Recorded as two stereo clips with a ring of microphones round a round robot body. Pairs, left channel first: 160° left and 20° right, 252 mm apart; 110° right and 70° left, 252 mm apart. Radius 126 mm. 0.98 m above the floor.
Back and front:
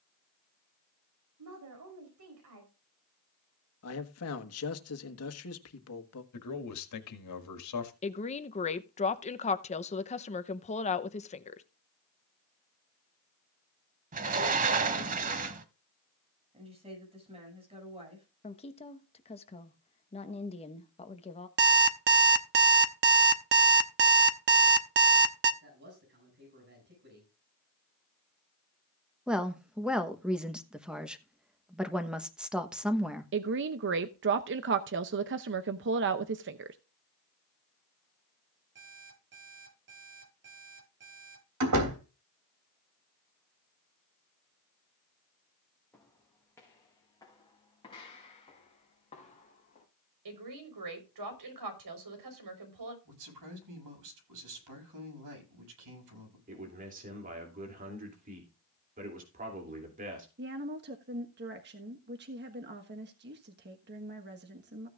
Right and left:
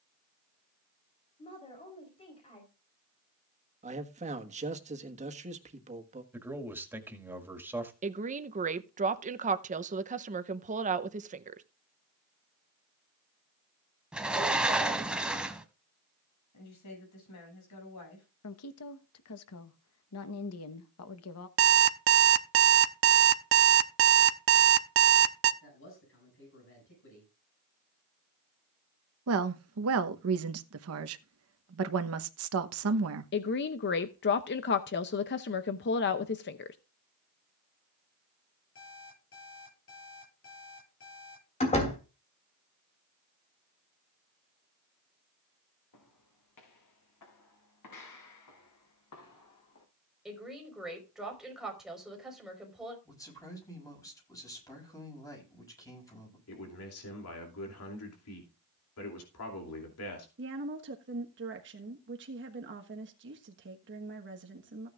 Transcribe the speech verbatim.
I have found just as industrious people, but The girl was thinking of her suff A green grape dropped in cocktail so the customer can pull it out with his fingers. From Quito to Cuzco, not an Indian, but would give up. That was the common paper of antiquity. Well, well, reasoned Defarge, but one must stop somewhere. A green grape dropped in cocktail so the customer can pull it out with his fingers. A green grape dropped in cocktail so the customer can pull it. What surprised me most was a sparkling light which came from a... It would miss him by a good hundred feet, but it was probably the best. The animal took the direction which he had been oftenest used to take during my residence in...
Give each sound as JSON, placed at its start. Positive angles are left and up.
{"t": 1.4, "sound": "a woman speaking", "azimuth_deg": -45, "distance_m": 4.0}
{"t": 3.8, "sound": "a man speaking", "azimuth_deg": 130, "distance_m": 1.4}
{"t": 6.3, "sound": "a man speaking", "azimuth_deg": 150, "distance_m": 1.9}
{"t": 8.0, "sound": "a woman speaking", "azimuth_deg": 110, "distance_m": 0.7}
{"t": 14.1, "sound": "a sliding door", "azimuth_deg": -15, "distance_m": 0.9}
{"t": 16.5, "sound": "a woman speaking", "azimuth_deg": -90, "distance_m": 7.0}
{"t": 18.4, "sound": "a woman speaking", "azimuth_deg": -135, "distance_m": 1.1}
{"t": 21.6, "sound": "an alarm clock", "azimuth_deg": 25, "distance_m": 0.8}
{"t": 25.6, "sound": "a man speaking", "azimuth_deg": -70, "distance_m": 7.0}
{"t": 29.3, "sound": "a woman speaking", "azimuth_deg": 65, "distance_m": 1.0}
{"t": 33.3, "sound": "a woman speaking", "azimuth_deg": -65, "distance_m": 0.6}
{"t": 38.8, "sound": "an alarm clock", "azimuth_deg": -70, "distance_m": 10.0}
{"t": 41.6, "sound": "a door slam", "azimuth_deg": -45, "distance_m": 3.0}
{"t": 45.9, "sound": "footsteps", "azimuth_deg": -120, "distance_m": 4.5}
{"t": 50.2, "sound": "a woman speaking", "azimuth_deg": -20, "distance_m": 4.5}
{"t": 53.0, "sound": "a man speaking", "azimuth_deg": -35, "distance_m": 6.5}
{"t": 56.5, "sound": "a man speaking", "azimuth_deg": -80, "distance_m": 3.0}
{"t": 60.4, "sound": "a woman speaking", "azimuth_deg": 25, "distance_m": 1.4}